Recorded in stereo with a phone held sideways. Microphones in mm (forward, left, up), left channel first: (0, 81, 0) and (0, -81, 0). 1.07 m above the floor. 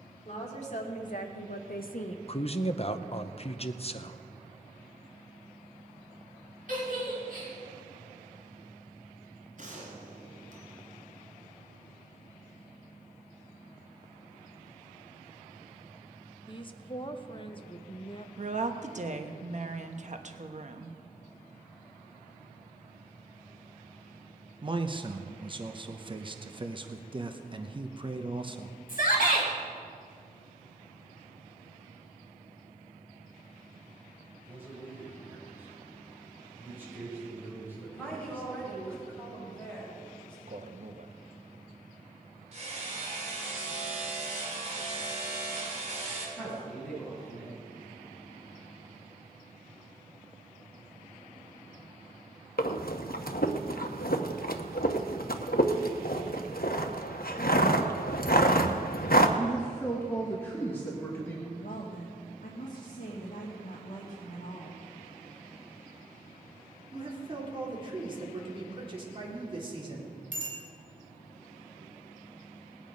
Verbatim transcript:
Laws are seldom exactly what they seem. Cruising about on Puget Sound. These poor friends would never... Throughout the day, Marion kept her room. My son was also face to face with death, and he prayed also. Stop it! Trees that were to be purchased by you this season.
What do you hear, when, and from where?
0.2 s a woman speaking: 45° left (ahead or behind), 2.5 m; by 2.2 s 40° left (ahead or behind), 0.9 m
2.3 s a man speaking: 40° left (ahead or behind), 0.7 m
6.7 s a giggle: 60° right (ahead or behind), 6 m
9.6 s a gunshot: 55° right (ahead or behind), 3 m
16.5 s a woman speaking: 35° left (ahead or behind), 0.9 m
18.4 s a woman speaking: 50° right (ahead or behind), 1.0 m
24.6 s a man speaking: 35° right (ahead or behind), 0.8 m
28.9 s a shout: 65° left (ahead or behind), 1.5 m
34.5 s a man speaking: 15° right (ahead or behind), 6 m
37.9 s a woman speaking: 10° left (ahead or behind), 6.5 m
40.5 s a man speaking: 50° right (ahead or behind), 0.9 m
42.5 s hammering: 50° right (ahead or behind), 3.5 m
46.4 s a man speaking: 5° right (ahead or behind), 6.5 m
52.6 s breathing: 80° left, 0.9 m
59.4 s a man speaking: 15° left (ahead or behind), 1.6 m
61.6 s a woman speaking: 55° left (ahead or behind), 1.8 m
66.9 s a man speaking: 35° right (ahead or behind), 3 m
70.3 s a bicycle bell: 60° right (ahead or behind), 3.5 m